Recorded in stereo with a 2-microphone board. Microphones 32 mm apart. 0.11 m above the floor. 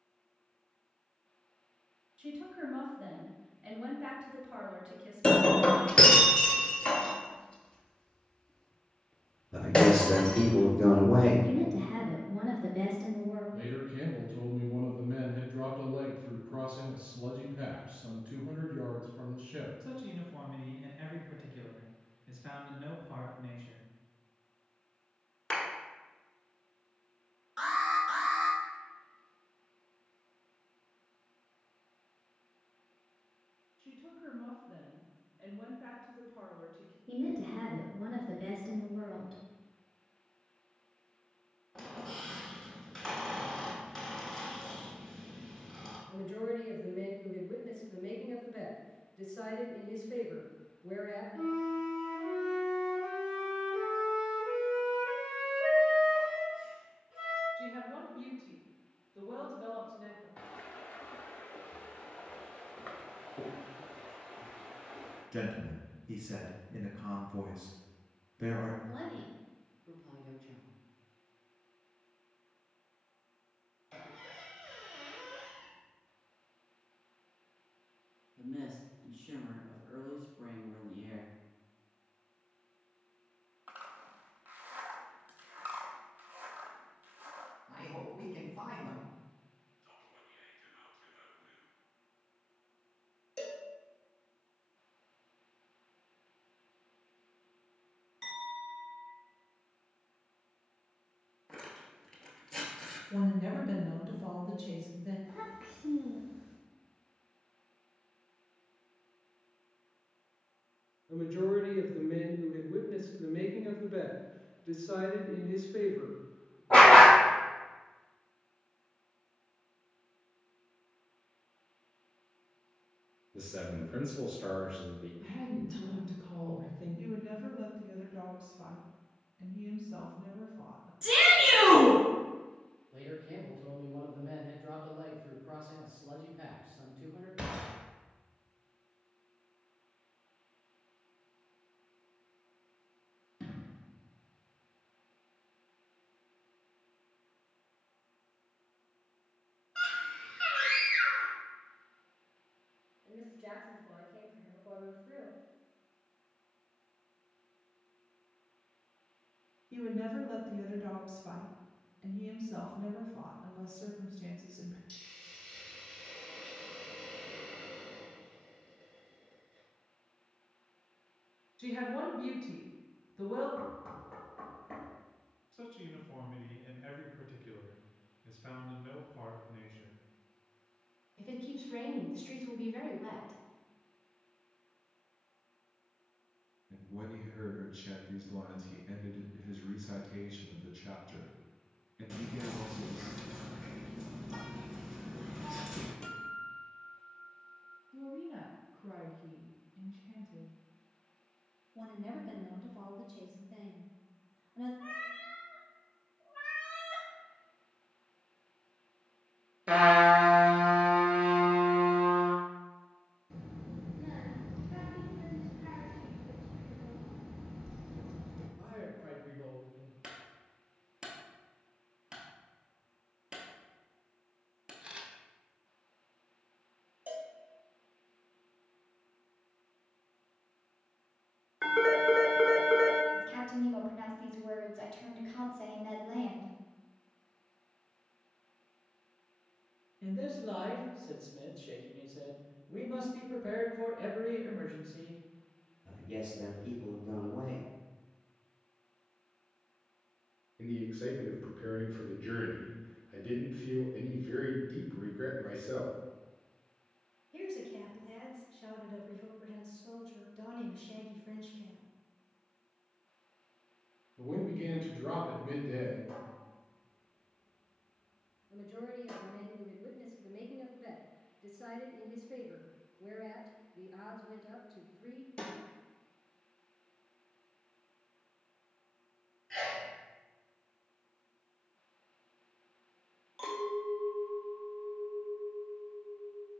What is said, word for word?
She took her muff then, and went back to the parlour to kiss me. I guess them people have gone away. We meant to have it, one of the best in the world. Later, Campbell told me one of the men had dropped a leg through crossing a sludgy patch some two hundred yards from the ship. Such uniformity in every particular is found in no part of nature. She took her muff then, and went back to the parlour to kiss. He meant to have it, one of the best in the world. A majority of the men who had witnessed the making of the bet decided in his favor, whereat she had one beauty, the well-developed neck of... Gentlemen, he said in a calm voice, there are... Plenty, replied Young-chang. The mist and shimmer of early spring were in the air. I hope we can find them. One had never been known to follow the chase in vain. Puppy. A majority of the men who had witnessed the making of the bet decided in his favor. The seven principal stars of the... I hadn't time to call or think. He would never let the other dogs fight, and he himself never fought. Damn you! Later, Campbell told me one of the men had dropped a leg through crossing a sludgy patch some two hundred yards. And Mister Jackson's boy came for him before we were through. He would never let the other dogs fight, and he himself never fought unless circumstances impaired. She had one beauty, the well... Such uniformity in every particular is found in no part of nature. If it keeps raining, the streets will be very wet. And when he heard her chant these lines, he ended his recitation of the chapter, and began also to sing. Dorina, cried he, enchanted. One had never been known to follow the chase in vain. Another... Fire, cried Rigaud. In... As Captain Nemo pronounced these words, I turned to Conseil and Ned Land. In this life, said Smith, shaking his head, we must be prepared for every emergency. I guess them people have gone away. In the excitement of preparing for the journey, I didn't feel any very deep regret myself. Here's a cap, lads, shouted a recuperant soldier, donning a shaggy French cap. The wind began to drop at midday. A majority of the men who had witnessed the making of the bet decided in his favor, whereat the odds went up to three.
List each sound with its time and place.
2.2 s a woman speaking: 30° right (ahead or behind), 1.2 m
5.2 s breaking glass: 30° left (ahead or behind), 0.7 m
9.5 s a man speaking: 15° left (ahead or behind), 1.2 m
11.4 s a woman speaking: centre (ahead or behind), 1.6 m
13.5 s a man speaking: 40° right (ahead or behind), 1.5 m
19.8 s a man speaking: 15° right (ahead or behind), 1.4 m
25.5 s a clap: 20° left (ahead or behind), 1.1 m
27.6 s an alarm: 10° right (ahead or behind), 1.1 m
33.8 s a woman speaking: 10° left (ahead or behind), 1.1 m
37.1 s a woman speaking: centre (ahead or behind), 1.6 m
41.8 s a squeak: 10° left (ahead or behind), 1.1 m
46.1 s a woman speaking: 25° left (ahead or behind), 1.3 m
51.4 s a flute: 25° right (ahead or behind), 1.5 m
57.6 s a woman speaking: 20° left (ahead or behind), 2.0 m
60.4 s footsteps: 45° left (ahead or behind), 0.6 m; by 65.2 s 30° left (ahead or behind), 2.5 m
65.3 s a man speaking: 15° right (ahead or behind), 1.2 m
68.8 s a woman speaking: 20° left (ahead or behind), 1.3 m
73.9 s a squeak: 20° left (ahead or behind), 1.8 m
78.4 s a man speaking: 5° right (ahead or behind), 1.9 m
83.7 s a zipper: 75° right (ahead or behind), 0.6 m
87.7 s a man speaking: 30° left (ahead or behind), 1.8 m
89.8 s whispering: 25° left (ahead or behind), 1.2 m
93.4 s a cowbell: 25° left (ahead or behind), 0.6 m
98.2 s a clink: 10° left (ahead or behind), 1.1 m
101.5 s tearing paper: 15° left (ahead or behind), 0.8 m
103.1 s a woman speaking: 15° right (ahead or behind), 1.9 m
105.2 s a child speaking: 20° right (ahead or behind), 0.9 m
111.1 s a woman speaking: 20° left (ahead or behind), 1.1 m
116.7 s a dog barking: 35° left (ahead or behind), 1.6 m
123.3 s a man speaking: 5° right (ahead or behind), 1.4 m
125.2 s a woman speaking: 15° left (ahead or behind), 1.6 m
127.0 s a woman speaking: 30° right (ahead or behind), 1.9 m
131.0 s a shout: 15° right (ahead or behind), 1.5 m
132.9 s a man speaking: 15° right (ahead or behind), 1.4 m
137.4 s a gunshot: 25° right (ahead or behind), 1.0 m
143.4 s an explosion: 15° left (ahead or behind), 1.4 m
149.8 s a scream: 15° left (ahead or behind), 1.2 m
153.1 s a woman speaking: 15° right (ahead or behind), 1.8 m
159.7 s a woman speaking: 35° left (ahead or behind), 1.5 m
164.9 s a hiss: 30° left (ahead or behind), 1.7 m
171.6 s a woman speaking: 25° left (ahead or behind), 1.3 m
173.6 s knocking: 15° left (ahead or behind), 1.8 m
175.5 s a man speaking: 20° left (ahead or behind), 1.2 m
181.2 s a woman speaking: 30° left (ahead or behind), 1.2 m
186.7 s a man speaking: 5° right (ahead or behind), 1.2 m
192.1 s whispering: centre (ahead or behind), 1.1 m
196.0 s a guitar: 30° left (ahead or behind), 0.7 m
197.9 s a woman speaking: 10° right (ahead or behind), 1.1 m
201.8 s a woman speaking: 5° left (ahead or behind), 1.9 m
204.8 s a cat meowing: 45° left (ahead or behind), 1.0 m
209.7 s a trumpet: 45° right (ahead or behind), 0.8 m
213.3 s a child speaking: 5° left (ahead or behind), 1.1 m
218.6 s a man speaking: 35° right (ahead or behind), 1.5 m
220.0 s a clunk: 25° right (ahead or behind), 0.9 m
224.8 s a camera shutter: 30° right (ahead or behind), 0.6 m
227.1 s a cowbell: 65° right (ahead or behind), 0.8 m
231.6 s a phone ringing: 15° right (ahead or behind), 0.7 m
233.1 s a woman speaking: 25° left (ahead or behind), 1.5 m
240.0 s a man speaking: 20° left (ahead or behind), 1.7 m
245.8 s a man speaking: 20° right (ahead or behind), 1.8 m
250.6 s a man speaking: 30° left (ahead or behind), 1.1 m
257.3 s a woman speaking: 20° left (ahead or behind), 1.8 m
264.2 s a man speaking: 25° left (ahead or behind), 1.7 m
266.1 s a cupboard door: 20° right (ahead or behind), 1.9 m
268.5 s a woman speaking: centre (ahead or behind), 1.5 m
275.4 s a snare drum: 30° left (ahead or behind), 1.7 m
279.5 s a sneeze: 20° left (ahead or behind), 1.5 m
283.4 s a clink: 10° right (ahead or behind), 1.7 m